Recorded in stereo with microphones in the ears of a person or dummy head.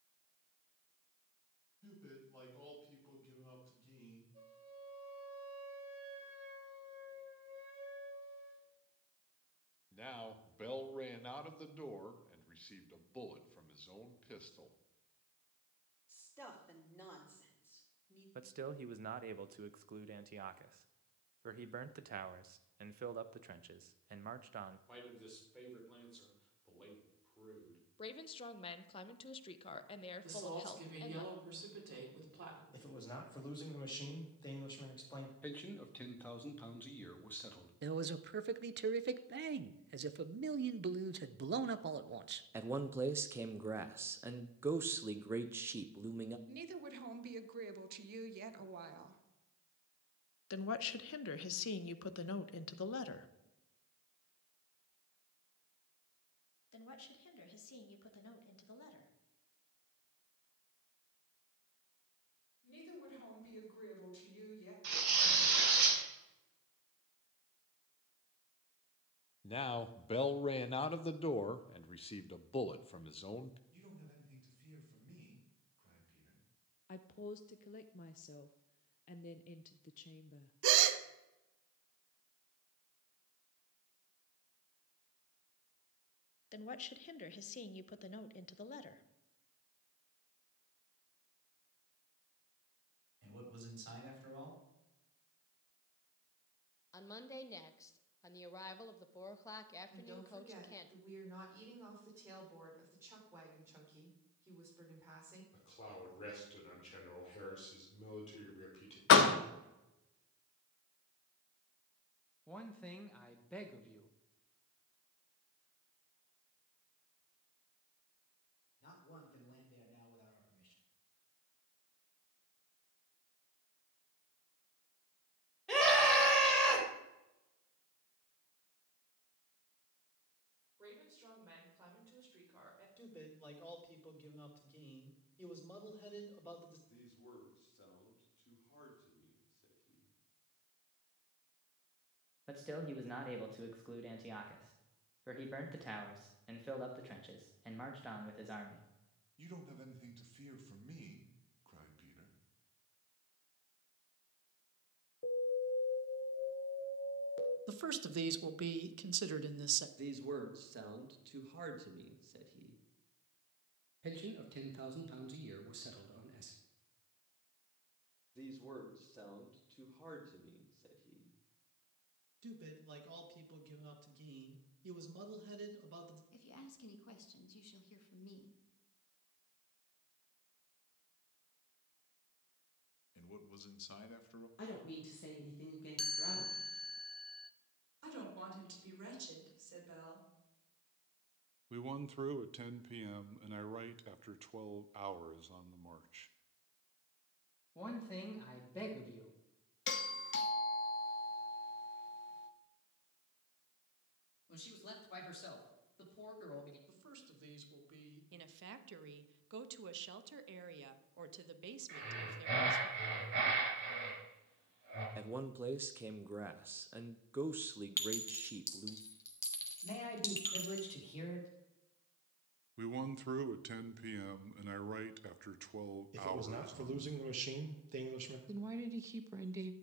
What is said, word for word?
Cupid, like all people given up to gain, now Bell ran out of the door and received a bullet from his own pistol. Stuff and nonsense. But still he was not able to exclude Antiochus, for he burnt the towers and filled up the trenches and marched on. Might of this favored lancer, blatant prude. Brave and strong men climb into a streetcar and they are the full of help. The salts give a yellow help. Precipitate with platinum. If it was not for losing the machine, the Englishman explained, pension of ten thousand pounds a year was settled. There was a perfectly terrific bang, as if a million balloons had blown up all at once. At one place came grass, and ghostly great sheep looming up. Neither would home be agreeable to you yet a while. Then what should hinder his seeing you put the note into the letter? Then what should hinder his seeing you put the note into the letter? Neither would home be agreeable to you yet. Now Bell ran out of the door and received a bullet from his own. You don't have anything to fear from me, cried Peter. I paused to collect myself and then entered the chamber. Then what should hinder his seeing you put the note into the letter? And what was inside after all? On Monday next, on the arrival of the four o'clock afternoon coach to Kent. We're not eating off the tailboard of the chuck wagon, Chunky, he whispered in passing. A cloud rested on General Harris's military reputation. One thing I beg of you. Not one can land there now without our permission. Brave and strong men climb into a streetcar and... Cupid, like all people given up to gain, he was muddle-headed about the... These words sound too hard to me, said he. But still he was not able to exclude Antiochus, for he burnt the towers and filled up the trenches and marched on with his army. You don't have anything to fear from me, cried Peter. The first of these will be considered in this section. These words sound too hard to me, said he. Pension of ten thousand pounds a year was settled on S. These words sound too hard to me, said he. Stupid, like all people given up to gain, he was muddle-headed about the... If you ask any questions, you shall hear from me. And what was inside after all? I don't mean to say anything against Drought. I don't want him to be wretched, said Bell. We won through at ten p m and I write after twelve hours on the march. One thing I beg of you. When she was left by herself, the poor girl began... The first of these will be... In a factory, go to a shelter area or to the basement if there is... At one place came grass, and ghostly great sheep looped. May I be privileged to hear it? We won through at ten p m and I write after twelve hours. If it was not for losing the machine, the Englishman... Then why did he keep her in Dave?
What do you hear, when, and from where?
1.8 s a man speaking: 15° left (ahead or behind), 5.5 m
4.3 s a flute: 25° right (ahead or behind), 6 m
9.9 s a man speaking: 10° left (ahead or behind), 1.5 m
16.1 s a woman speaking: 15° left (ahead or behind), 2.5 m
18.4 s a man speaking: 45° right (ahead or behind), 0.7 m
24.9 s a man speaking: centre (ahead or behind), 3.5 m
28.0 s a woman speaking: 25° left (ahead or behind), 0.8 m
30.2 s a woman speaking: 55° right (ahead or behind), 4.5 m
32.7 s a man speaking: 20° left (ahead or behind), 2.5 m
35.4 s a man speaking: 5° left (ahead or behind), 1.4 m
37.8 s a man speaking: 50° right (ahead or behind), 0.7 m
42.5 s a man speaking: 20° right (ahead or behind), 0.6 m
46.5 s a woman speaking: 50° right (ahead or behind), 1.4 m
50.5 s a woman speaking: 75° left (ahead or behind), 0.9 m
56.7 s a woman speaking: 75° left (ahead or behind), 1.6 m
62.6 s a woman speaking: 65° left (ahead or behind), 6 m
64.8 s tearing paper: 50° right (ahead or behind), 4 m
69.4 s a man speaking: 20° left (ahead or behind), 0.6 m
73.7 s a man speaking: 45° right (ahead or behind), 5 m
76.9 s a woman speaking: 40° left (ahead or behind), 0.6 m
80.6 s a gasp: 65° right (ahead or behind), 1.2 m
86.5 s a woman speaking: 40° left (ahead or behind), 0.8 m
93.2 s a man speaking: 65° right (ahead or behind), 5.5 m
96.9 s a woman speaking: 20° left (ahead or behind), 1.0 m
99.9 s a woman speaking: 15° right (ahead or behind), 3.5 m
105.5 s a man speaking: 30° left (ahead or behind), 4.5 m
109.1 s a door slam: 65° left (ahead or behind), 1.2 m
112.5 s a man speaking: centre (ahead or behind), 1.4 m
118.8 s a man speaking: 45° left (ahead or behind), 4 m
125.7 s a scream: centre (ahead or behind), 4.5 m
130.8 s a woman speaking: 15° right (ahead or behind), 5.5 m
133.0 s a man speaking: 10° left (ahead or behind), 3 m
136.9 s a man speaking: 50° left (ahead or behind), 3.5 m
142.5 s a man speaking: centre (ahead or behind), 1.3 m
149.4 s a man speaking: 30° right (ahead or behind), 1.9 m
155.2 s an alarm: 45° left (ahead or behind), 1.4 m
157.7 s a man speaking: 85° right, 1.1 m
160.0 s a man speaking: 55° right (ahead or behind), 1.7 m
164.0 s a man speaking: 55° right (ahead or behind), 1.3 m
168.3 s a man speaking: 10° left (ahead or behind), 1.8 m
172.4 s a man speaking: 65° right (ahead or behind), 1.7 m
176.3 s a woman speaking: 75° left (ahead or behind), 1.8 m
183.2 s a man speaking: 75° left (ahead or behind), 1.3 m
184.6 s a woman speaking: 45° left (ahead or behind), 1.8 m
186.0 s a chime: 5° left (ahead or behind), 0.6 m
188.0 s a woman speaking: 55° right (ahead or behind), 5 m
191.7 s a man speaking: 30° right (ahead or behind), 0.6 m
197.8 s a man speaking: 20° left (ahead or behind), 2.5 m
199.9 s a doorbell: 45° left (ahead or behind), 1.0 m
204.5 s a man speaking: 45° left (ahead or behind), 2.5 m
206.9 s a man speaking: 75° right (ahead or behind), 2.5 m
208.3 s a woman speaking: 65° right (ahead or behind), 1.1 m
211.9 s breathing: 60° right (ahead or behind), 6.5 m
215.2 s a man speaking: 15° right (ahead or behind), 0.6 m
218.0 s a clink: 15° left (ahead or behind), 1.4 m
219.8 s a man speaking: 35° left (ahead or behind), 2.5 m
222.8 s a man speaking: 55° right (ahead or behind), 0.7 m
226.1 s a man speaking: 45° right (ahead or behind), 1.2 m
228.5 s a woman speaking: 15° right (ahead or behind), 1.2 m